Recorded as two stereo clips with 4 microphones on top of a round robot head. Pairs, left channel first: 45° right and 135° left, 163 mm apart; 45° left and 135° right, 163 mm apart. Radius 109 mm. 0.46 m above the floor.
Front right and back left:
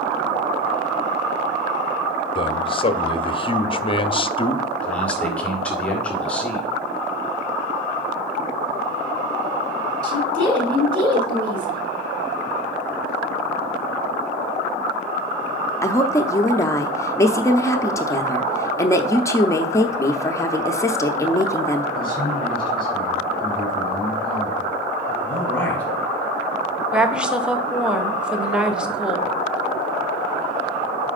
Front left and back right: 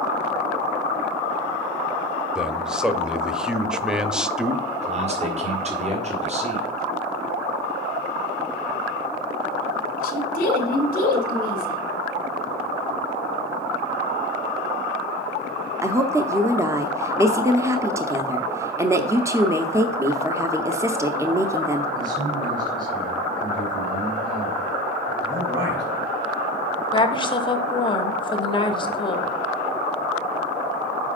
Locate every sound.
2.4 s a man speaking: 50° right, 0.8 m
4.8 s a man speaking: 125° right, 1.8 m
10.0 s a woman speaking: 70° left, 2 m
15.8 s a woman speaking: 90° right, 0.7 m
21.9 s a man speaking: 105° right, 3 m
25.2 s a man speaking: 125° right, 4.5 m
26.9 s a woman speaking: 55° left, 1.1 m